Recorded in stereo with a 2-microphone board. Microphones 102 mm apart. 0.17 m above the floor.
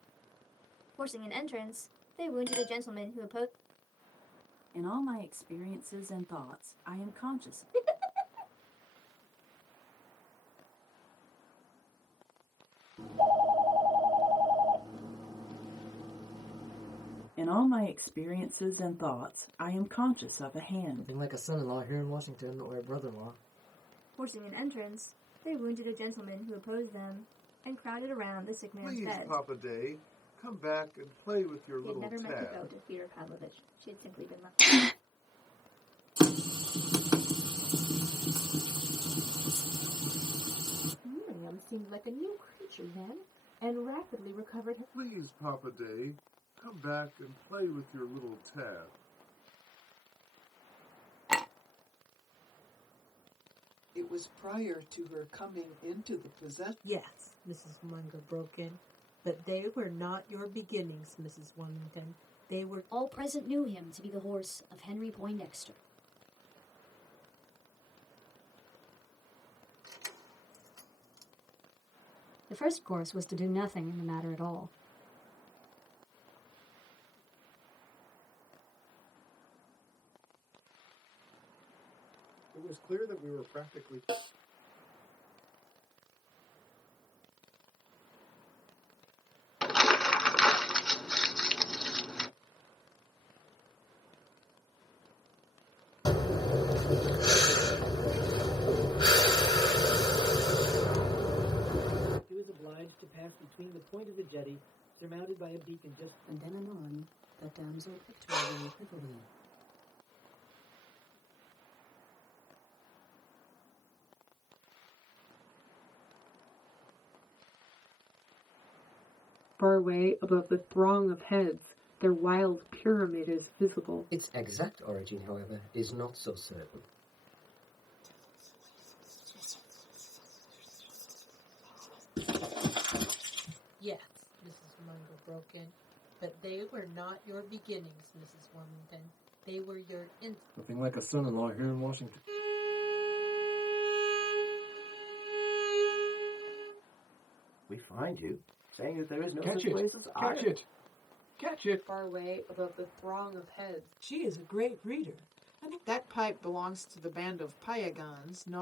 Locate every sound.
1.0 s a woman speaking: centre (ahead or behind), 1.0 m
2.5 s a clink: 10° right (ahead or behind), 0.7 m
4.7 s a woman speaking: 20° right (ahead or behind), 1.2 m
7.7 s a giggle: 10° right (ahead or behind), 0.9 m
13.0 s a phone ringing: 45° right (ahead or behind), 1.3 m
17.4 s a woman speaking: 15° left (ahead or behind), 1.6 m
21.0 s a man speaking: 30° right (ahead or behind), 1.8 m
24.2 s a woman speaking: 25° right (ahead or behind), 1.3 m
28.8 s a man speaking: 15° left (ahead or behind), 1.5 m
31.8 s a woman speaking: 20° right (ahead or behind), 1.7 m
34.6 s a gasp: 5° right (ahead or behind), 0.6 m
36.2 s a running tap: 45° right (ahead or behind), 1.1 m
41.0 s a woman speaking: 35° right (ahead or behind), 2.0 m
44.9 s a man speaking: 25° right (ahead or behind), 1.7 m
51.3 s a clink: centre (ahead or behind), 0.6 m
54.0 s a woman speaking: 45° right (ahead or behind), 1.8 m
56.8 s a woman speaking: 30° right (ahead or behind), 1.1 m
62.9 s a woman speaking: 5° left (ahead or behind), 1.3 m
69.8 s keys jangling: 35° right (ahead or behind), 1.3 m
72.5 s a woman speaking: 5° right (ahead or behind), 1.0 m
82.5 s a man speaking: 20° right (ahead or behind), 1.5 m
84.1 s a snare drum: 55° right (ahead or behind), 0.6 m
89.6 s crumpling: 5° left (ahead or behind), 0.7 m
96.0 s breathing: 45° left (ahead or behind), 0.8 m
102.3 s a man speaking: 15° right (ahead or behind), 1.4 m
106.3 s a woman speaking: 35° right (ahead or behind), 1.4 m
108.3 s breathing: 5° left (ahead or behind), 1.4 m
119.6 s a woman speaking: 15° left (ahead or behind), 1.3 m
124.1 s a man speaking: 45° right (ahead or behind), 1.6 m
128.0 s whispering: 5° left (ahead or behind), 1.4 m
132.2 s crumpling: 55° right (ahead or behind), 1.4 m
133.8 s a woman speaking: 40° right (ahead or behind), 1.8 m
140.6 s a man speaking: 20° right (ahead or behind), 1.2 m
142.3 s a violin: 70° right (ahead or behind), 0.7 m
147.7 s a man speaking: 15° left (ahead or behind), 1.2 m
149.4 s a man speaking: 10° right (ahead or behind), 1.0 m
151.9 s a woman speaking: 35° right (ahead or behind), 2 m
154.0 s a woman speaking: centre (ahead or behind), 1.8 m
155.9 s a woman speaking: 5° right (ahead or behind), 1.1 m